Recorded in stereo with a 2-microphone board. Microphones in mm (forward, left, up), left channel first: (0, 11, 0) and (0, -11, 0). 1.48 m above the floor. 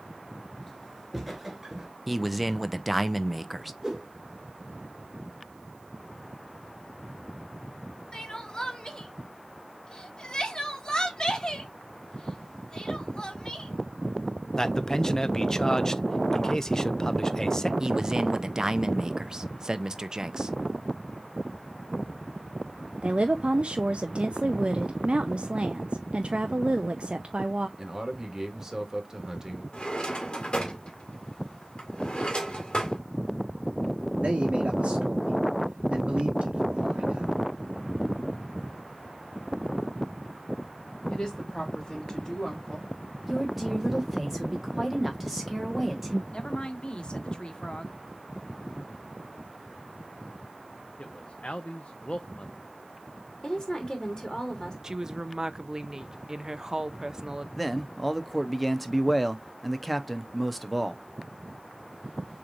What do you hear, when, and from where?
0.6 s footsteps: 25° left (ahead or behind), 1.6 m; by 1.9 s 20° right (ahead or behind), 1.6 m
2.1 s a man speaking: 5° right (ahead or behind), 0.6 m
3.8 s a whoosh: 20° right (ahead or behind), 2 m
8.1 s crying: 35° left (ahead or behind), 1.2 m
14.6 s a man speaking: 25° left (ahead or behind), 0.6 m
17.8 s a man speaking: 30° right (ahead or behind), 0.6 m
23.0 s a woman speaking: 60° right (ahead or behind), 0.5 m
27.8 s a man speaking: 20° right (ahead or behind), 1.7 m
29.7 s a drawer: 45° left (ahead or behind), 1.7 m
34.2 s a man speaking: 65° right (ahead or behind), 1.3 m
41.1 s a woman speaking: 25° left (ahead or behind), 2.0 m
43.3 s a woman speaking: 10° right (ahead or behind), 1.3 m
46.3 s a woman speaking: 45° left (ahead or behind), 1.1 m
51.0 s a man speaking: 65° left (ahead or behind), 0.5 m
53.4 s a woman speaking: 35° left (ahead or behind), 3 m
54.8 s a woman speaking: 25° right (ahead or behind), 0.6 m
57.6 s a man speaking: 5° left (ahead or behind), 0.8 m